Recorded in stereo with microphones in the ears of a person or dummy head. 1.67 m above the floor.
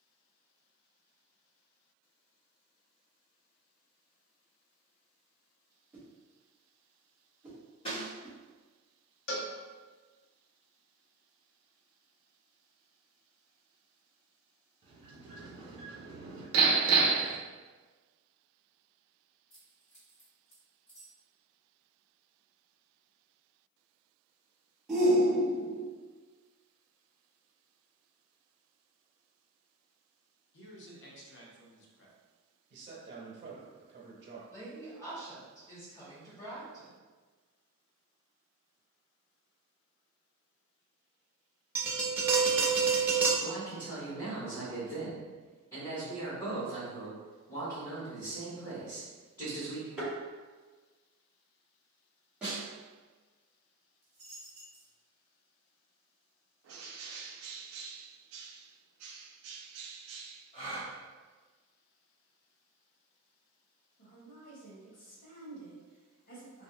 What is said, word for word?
Here's an extract from his prayer. He sat down in front of a covered jar. Lady Ushant is coming to Bragton. All I can tell you now as I did then, and as we are both, I hope, walking on to the same place, just as we...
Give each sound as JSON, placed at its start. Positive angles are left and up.
{"t": 5.9, "sound": "a whoosh", "side_deg": -5, "distance_m": 0.8}
{"t": 7.8, "sound": "a snare drum", "side_deg": 35, "distance_m": 1.7}
{"t": 9.3, "sound": "a cowbell", "side_deg": 70, "distance_m": 0.5}
{"t": 14.8, "sound": "a sliding door", "side_deg": -30, "distance_m": 1.0}
{"t": 16.5, "sound": "hammering", "side_deg": -65, "distance_m": 0.7}
{"t": 19.5, "sound": "keys jangling", "side_deg": 35, "distance_m": 1.8}
{"t": 24.9, "sound": "a shout", "side_deg": -10, "distance_m": 0.8}
{"t": 30.5, "sound": "a man speaking", "side_deg": 65, "distance_m": 0.7}
{"t": 32.7, "sound": "a man speaking", "side_deg": -45, "distance_m": 0.9}
{"t": 34.5, "sound": "a woman speaking", "side_deg": 20, "distance_m": 1.2}
{"t": 41.8, "sound": "tapping", "side_deg": -15, "distance_m": 0.6}
{"t": 43.4, "sound": "a man speaking", "side_deg": 25, "distance_m": 1.9}
{"t": 50.0, "sound": "a thud", "side_deg": -5, "distance_m": 1.9}
{"t": 52.4, "sound": "a snare drum", "side_deg": -5, "distance_m": 1.4}
{"t": 54.0, "sound": "a dropped coin", "side_deg": -25, "distance_m": 1.8}
{"t": 56.6, "sound": "a bird", "side_deg": -75, "distance_m": 0.6}
{"t": 60.5, "sound": "a gasp", "side_deg": 40, "distance_m": 1.0}
{"t": 64.0, "sound": "a woman speaking", "side_deg": 60, "distance_m": 1.3}